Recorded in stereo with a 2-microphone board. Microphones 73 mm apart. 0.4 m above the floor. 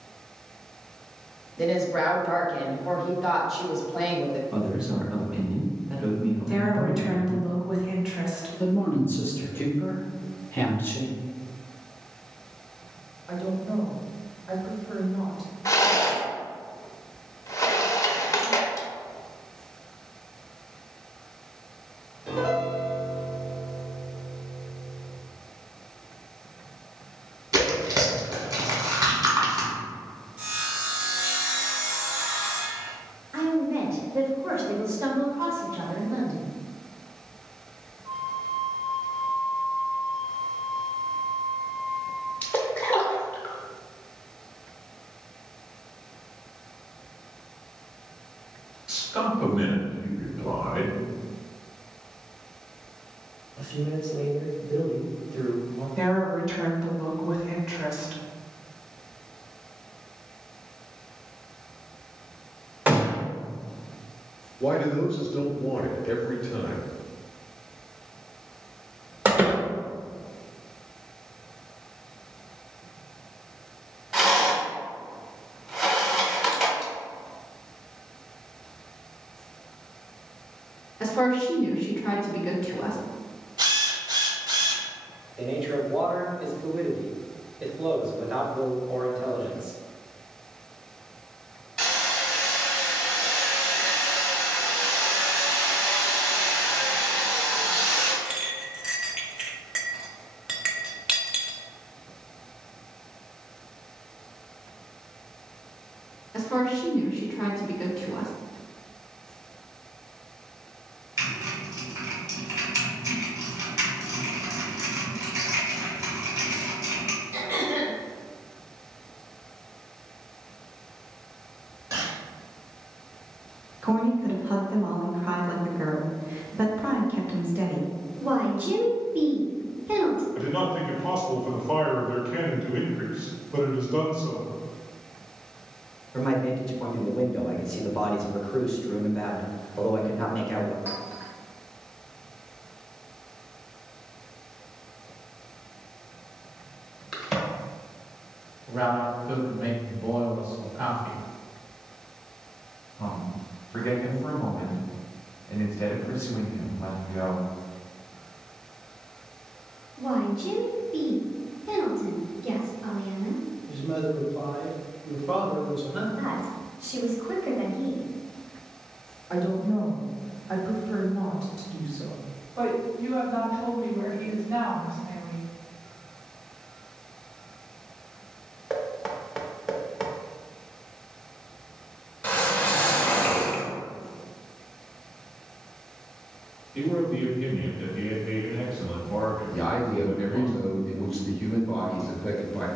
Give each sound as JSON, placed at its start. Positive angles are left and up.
{"t": 1.6, "sound": "a woman speaking", "side_deg": 0, "distance_m": 0.9}
{"t": 4.5, "sound": "a man speaking", "side_deg": -10, "distance_m": 0.8}
{"t": 6.5, "sound": "a woman speaking", "side_deg": -5, "distance_m": 1.1}
{"t": 8.6, "sound": "a man speaking", "side_deg": 30, "distance_m": 0.9}
{"t": 13.3, "sound": "a woman speaking", "side_deg": 0, "distance_m": 1.1}
{"t": 15.7, "sound": "a rattle", "side_deg": 45, "distance_m": 0.5}
{"t": 22.3, "sound": "a piano", "side_deg": -10, "distance_m": 1.4}
{"t": 27.5, "sound": "tearing paper", "side_deg": -55, "distance_m": 1.1}
{"t": 30.4, "sound": "sawing", "side_deg": -20, "distance_m": 2.0}
{"t": 33.3, "sound": "a woman speaking", "side_deg": -40, "distance_m": 1.0}
{"t": 38.0, "sound": "a flute", "side_deg": -60, "distance_m": 1.3}
{"t": 42.4, "sound": "a splash", "side_deg": 25, "distance_m": 0.8}
{"t": 48.9, "sound": "a man speaking", "side_deg": -10, "distance_m": 1.5}
{"t": 53.6, "sound": "a man speaking", "side_deg": 0, "distance_m": 1.0}
{"t": 56.0, "sound": "a woman speaking", "side_deg": -5, "distance_m": 1.4}
{"t": 62.9, "sound": "a gunshot", "side_deg": -25, "distance_m": 1.0}
{"t": 64.6, "sound": "a man speaking", "side_deg": 10, "distance_m": 0.9}
{"t": 69.2, "sound": "a door slam", "side_deg": -25, "distance_m": 0.6}
{"t": 74.1, "sound": "a rattle", "side_deg": 0, "distance_m": 1.0}
{"t": 81.0, "sound": "a woman speaking", "side_deg": 10, "distance_m": 0.8}
{"t": 83.6, "sound": "a drill", "side_deg": -70, "distance_m": 0.7}
{"t": 85.4, "sound": "a man speaking", "side_deg": -15, "distance_m": 1.1}
{"t": 91.8, "sound": "hammering", "side_deg": 10, "distance_m": 1.1}
{"t": 98.2, "sound": "a clink", "side_deg": -10, "distance_m": 0.6}
{"t": 106.3, "sound": "a woman speaking", "side_deg": 5, "distance_m": 0.8}
{"t": 111.2, "sound": "typing on a keyboard", "side_deg": -50, "distance_m": 1.5}
{"t": 117.3, "sound": "throat clearing", "side_deg": -35, "distance_m": 1.2}
{"t": 121.9, "sound": "a camera shutter", "side_deg": -50, "distance_m": 1.6}
{"t": 123.8, "sound": "a woman speaking", "side_deg": -25, "distance_m": 0.8}
{"t": 128.2, "sound": "a woman speaking", "side_deg": -25, "distance_m": 1.0}
{"t": 130.3, "sound": "a man speaking", "side_deg": -10, "distance_m": 1.4}
{"t": 136.1, "sound": "a man speaking", "side_deg": 10, "distance_m": 0.9}
{"t": 140.8, "sound": "a clink", "side_deg": -35, "distance_m": 1.5}
{"t": 147.1, "sound": "a crack", "side_deg": 5, "distance_m": 1.0}
{"t": 148.7, "sound": "a man speaking", "side_deg": -20, "distance_m": 1.0}
{"t": 153.0, "sound": "a man speaking", "side_deg": 25, "distance_m": 1.0}
{"t": 160.0, "sound": "a woman speaking", "side_deg": -5, "distance_m": 1.0}
{"t": 163.7, "sound": "a man speaking", "side_deg": 0, "distance_m": 1.0}
{"t": 166.2, "sound": "a woman speaking", "side_deg": -35, "distance_m": 1.6}
{"t": 169.3, "sound": "a woman speaking", "side_deg": -5, "distance_m": 1.1}
{"t": 172.6, "sound": "a woman speaking", "side_deg": -35, "distance_m": 1.7}
{"t": 178.7, "sound": "knocking", "side_deg": 0, "distance_m": 0.5}
{"t": 182.2, "sound": "a whoosh", "side_deg": 20, "distance_m": 0.6}
{"t": 186.7, "sound": "a man speaking", "side_deg": 5, "distance_m": 1.4}
{"t": 189.5, "sound": "a man speaking", "side_deg": 5, "distance_m": 1.2}